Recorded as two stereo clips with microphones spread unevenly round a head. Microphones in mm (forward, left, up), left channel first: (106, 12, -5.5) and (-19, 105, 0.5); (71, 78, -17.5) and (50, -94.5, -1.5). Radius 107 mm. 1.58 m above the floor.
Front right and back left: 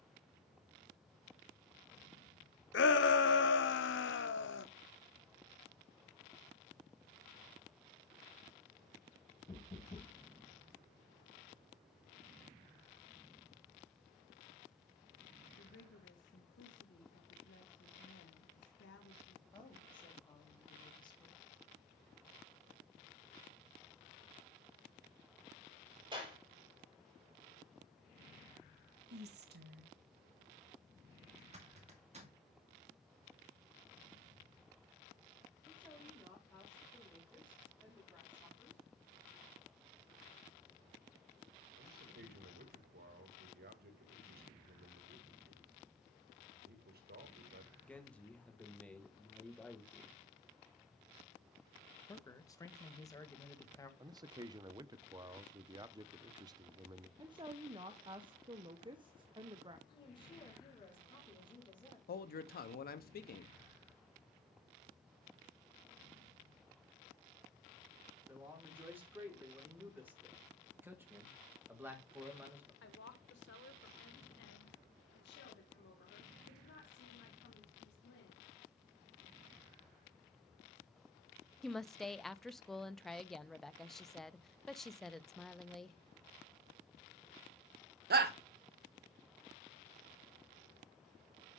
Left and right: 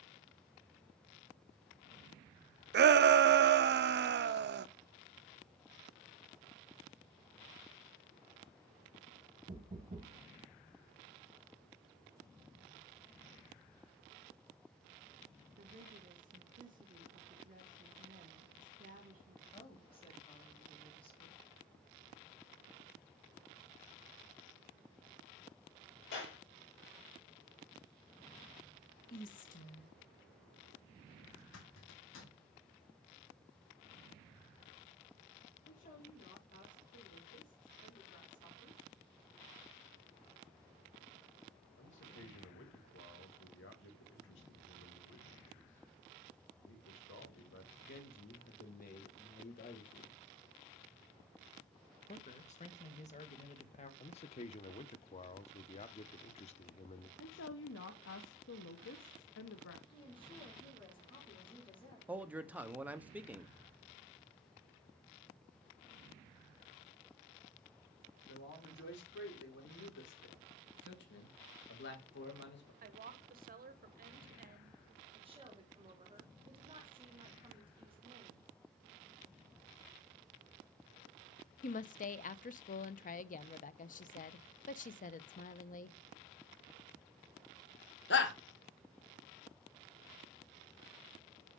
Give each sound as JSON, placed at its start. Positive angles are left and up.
{"t": 2.7, "sound": "a shout", "azimuth_deg": -70, "distance_m": 0.6}
{"t": 9.5, "sound": "knocking", "azimuth_deg": -95, "distance_m": 0.9}
{"t": 15.6, "sound": "a woman speaking", "azimuth_deg": -55, "distance_m": 2.5}
{"t": 19.5, "sound": "a woman speaking", "azimuth_deg": 25, "distance_m": 3.5}
{"t": 26.1, "sound": "a clap", "azimuth_deg": 85, "distance_m": 4.5}
{"t": 29.1, "sound": "a woman speaking", "azimuth_deg": 140, "distance_m": 1.6}
{"t": 31.4, "sound": "a zipper", "azimuth_deg": 100, "distance_m": 2.5}
{"t": 35.6, "sound": "a woman speaking", "azimuth_deg": 45, "distance_m": 4.5}
{"t": 41.8, "sound": "a man speaking", "azimuth_deg": 125, "distance_m": 2.0}
{"t": 47.8, "sound": "a man speaking", "azimuth_deg": 45, "distance_m": 1.8}
{"t": 52.1, "sound": "a man speaking", "azimuth_deg": 35, "distance_m": 1.7}
{"t": 54.0, "sound": "a man speaking", "azimuth_deg": 110, "distance_m": 0.6}
{"t": 57.2, "sound": "a woman speaking", "azimuth_deg": 85, "distance_m": 1.0}
{"t": 59.9, "sound": "a woman speaking", "azimuth_deg": 20, "distance_m": 4.5}
{"t": 62.1, "sound": "a man speaking", "azimuth_deg": -15, "distance_m": 1.2}
{"t": 68.2, "sound": "a man speaking", "azimuth_deg": 65, "distance_m": 4.5}
{"t": 70.8, "sound": "a man speaking", "azimuth_deg": 65, "distance_m": 2.5}
{"t": 72.8, "sound": "a woman speaking", "azimuth_deg": -60, "distance_m": 1.2}
{"t": 75.1, "sound": "a woman speaking", "azimuth_deg": -35, "distance_m": 2.0}
{"t": 81.6, "sound": "a woman speaking", "azimuth_deg": 55, "distance_m": 0.7}
{"t": 88.1, "sound": "a shout", "azimuth_deg": 125, "distance_m": 1.1}